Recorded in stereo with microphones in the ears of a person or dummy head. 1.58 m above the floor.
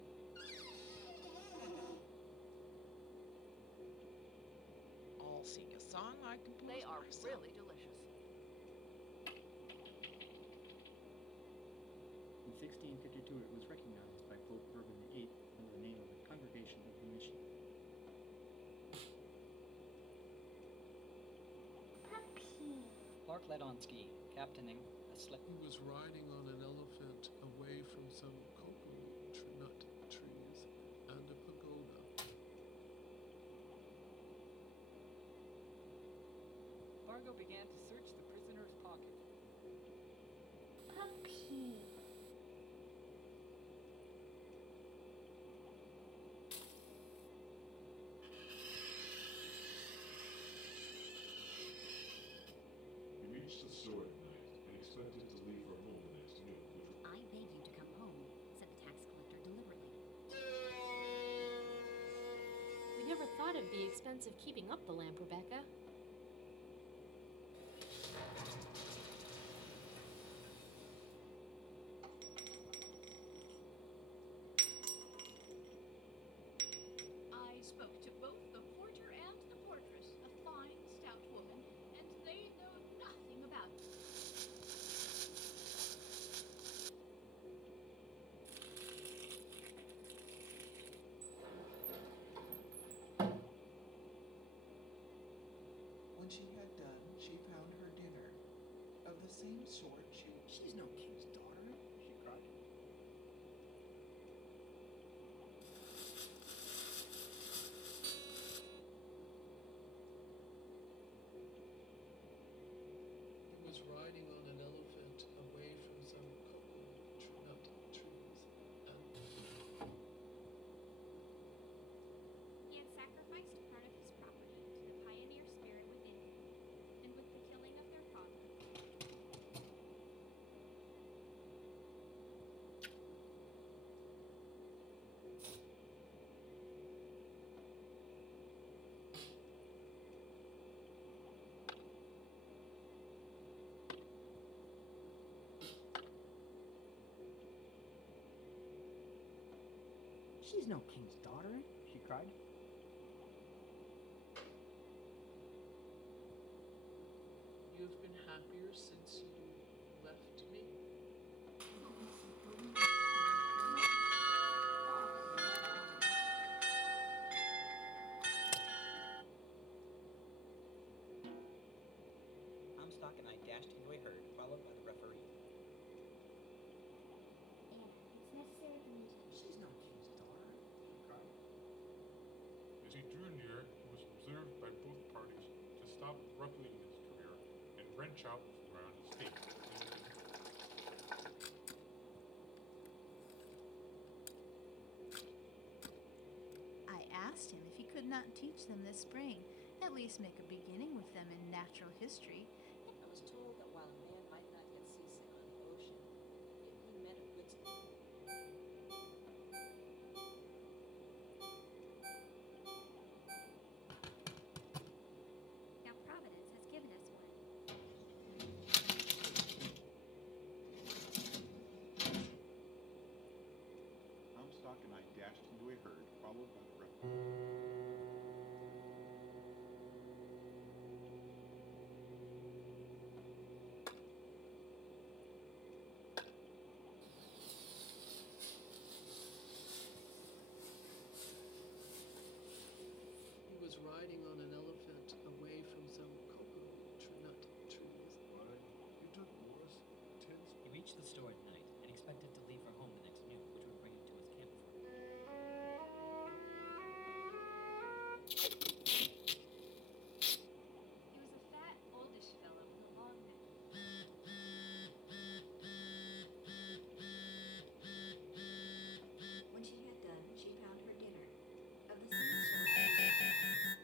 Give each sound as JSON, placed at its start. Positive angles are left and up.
{"t": 0.3, "sound": "a cupboard door", "side_deg": 20, "distance_m": 9.0}
{"t": 5.2, "sound": "a woman speaking", "side_deg": 55, "distance_m": 0.5}
{"t": 6.7, "sound": "a woman speaking", "side_deg": 0, "distance_m": 0.6}
{"t": 9.3, "sound": "a crack", "side_deg": 20, "distance_m": 4.5}
{"t": 12.4, "sound": "a man speaking", "side_deg": 10, "distance_m": 1.2}
{"t": 18.9, "sound": "a snare drum", "side_deg": -30, "distance_m": 0.9}
{"t": 21.9, "sound": "a child speaking", "side_deg": 5, "distance_m": 1.0}
{"t": 23.3, "sound": "a man speaking", "side_deg": 0, "distance_m": 1.2}
{"t": 25.5, "sound": "a woman speaking", "side_deg": 75, "distance_m": 0.8}
{"t": 32.2, "sound": "a clap", "side_deg": 30, "distance_m": 4.0}
{"t": 37.1, "sound": "a man speaking", "side_deg": -15, "distance_m": 1.4}
{"t": 40.8, "sound": "a child speaking", "side_deg": -25, "distance_m": 0.7}
{"t": 46.5, "sound": "dishes clattering", "side_deg": 35, "distance_m": 4.0}
{"t": 48.2, "sound": "cutlery clinking", "side_deg": -10, "distance_m": 2.0}
{"t": 53.2, "sound": "a man speaking", "side_deg": 60, "distance_m": 8.5}
{"t": 57.0, "sound": "a woman speaking", "side_deg": 65, "distance_m": 1.1}
{"t": 60.3, "sound": "a shout", "side_deg": 50, "distance_m": 7.5}
{"t": 63.0, "sound": "a woman speaking", "side_deg": -30, "distance_m": 0.9}
{"t": 67.5, "sound": "an explosion", "side_deg": 25, "distance_m": 6.0}
{"t": 72.0, "sound": "a doorbell", "side_deg": -25, "distance_m": 0.8}
{"t": 77.3, "sound": "a woman speaking", "side_deg": 45, "distance_m": 2.5}
{"t": 83.8, "sound": "tearing paper", "side_deg": -85, "distance_m": 0.6}
{"t": 88.5, "sound": "chopping", "side_deg": -10, "distance_m": 1.0}
{"t": 91.2, "sound": "a sliding door", "side_deg": -20, "distance_m": 1.5}
{"t": 96.2, "sound": "a woman speaking", "side_deg": 25, "distance_m": 7.5}
{"t": 100.5, "sound": "a man speaking", "side_deg": 40, "distance_m": 2.5}
{"t": 105.6, "sound": "tearing paper", "side_deg": 60, "distance_m": 5.5}
{"t": 108.0, "sound": "a guitar", "side_deg": -20, "distance_m": 1.2}
{"t": 113.5, "sound": "a woman speaking", "side_deg": 45, "distance_m": 4.5}
{"t": 119.1, "sound": "a drawer", "side_deg": 5, "distance_m": 3.5}
{"t": 122.7, "sound": "a woman speaking", "side_deg": 60, "distance_m": 1.7}
{"t": 128.6, "sound": "a zipper", "side_deg": 15, "distance_m": 7.5}
{"t": 132.8, "sound": "a splash", "side_deg": 5, "distance_m": 0.8}
{"t": 135.4, "sound": "chopping", "side_deg": -10, "distance_m": 3.5}
{"t": 139.1, "sound": "a snare drum", "side_deg": -25, "distance_m": 5.5}
{"t": 141.7, "sound": "a clap", "side_deg": 75, "distance_m": 2.0}
{"t": 145.6, "sound": "a snare drum", "side_deg": -30, "distance_m": 5.5}
{"t": 150.4, "sound": "a man speaking", "side_deg": 35, "distance_m": 0.6}
{"t": 154.3, "sound": "a gunshot", "side_deg": 5, "distance_m": 5.5}
{"t": 157.7, "sound": "a woman speaking", "side_deg": -5, "distance_m": 4.0}
{"t": 161.6, "sound": "a chime", "side_deg": -5, "distance_m": 0.8}
{"t": 168.4, "sound": "a crack", "side_deg": 15, "distance_m": 1.1}
{"t": 171.2, "sound": "a snare drum", "side_deg": -30, "distance_m": 3.0}
{"t": 172.8, "sound": "a man speaking", "side_deg": 35, "distance_m": 1.2}
{"t": 177.7, "sound": "a woman speaking", "side_deg": 40, "distance_m": 3.0}
{"t": 179.3, "sound": "a man speaking", "side_deg": 20, "distance_m": 8.0}
{"t": 182.8, "sound": "a man speaking", "side_deg": -5, "distance_m": 4.0}
{"t": 189.1, "sound": "boiling", "side_deg": 15, "distance_m": 4.0}
{"t": 191.4, "sound": "a camera shutter", "side_deg": 60, "distance_m": 3.0}
{"t": 196.9, "sound": "a woman speaking", "side_deg": 60, "distance_m": 0.8}
{"t": 203.0, "sound": "a woman speaking", "side_deg": 20, "distance_m": 3.5}
{"t": 207.6, "sound": "a ringtone", "side_deg": -20, "distance_m": 1.6}
{"t": 213.9, "sound": "a zipper", "side_deg": 20, "distance_m": 1.2}
{"t": 215.8, "sound": "a woman speaking", "side_deg": 50, "distance_m": 1.0}
{"t": 217.7, "sound": "a cupboard door", "side_deg": 35, "distance_m": 1.8}
{"t": 224.3, "sound": "a man speaking", "side_deg": -5, "distance_m": 1.3}
{"t": 227.0, "sound": "a piano", "side_deg": -25, "distance_m": 4.5}
{"t": 233.9, "sound": "chopping", "side_deg": 20, "distance_m": 3.5}
{"t": 237.0, "sound": "footsteps", "side_deg": -35, "distance_m": 3.5}
{"t": 243.5, "sound": "a woman speaking", "side_deg": 80, "distance_m": 1.5}
{"t": 248.3, "sound": "a man speaking", "side_deg": 50, "distance_m": 1.3}
{"t": 250.6, "sound": "a man speaking", "side_deg": 35, "distance_m": 1.3}
{"t": 254.8, "sound": "a flute", "side_deg": -10, "distance_m": 4.0}
{"t": 258.3, "sound": "tape being pulled", "side_deg": 30, "distance_m": 0.9}
{"t": 261.1, "sound": "a woman speaking", "side_deg": 75, "distance_m": 3.0}
{"t": 263.4, "sound": "a phone buzzing", "side_deg": 25, "distance_m": 1.1}
{"t": 269.5, "sound": "a woman speaking", "side_deg": 65, "distance_m": 3.0}
{"t": 272.1, "sound": "an alarm", "side_deg": 35, "distance_m": 2.0}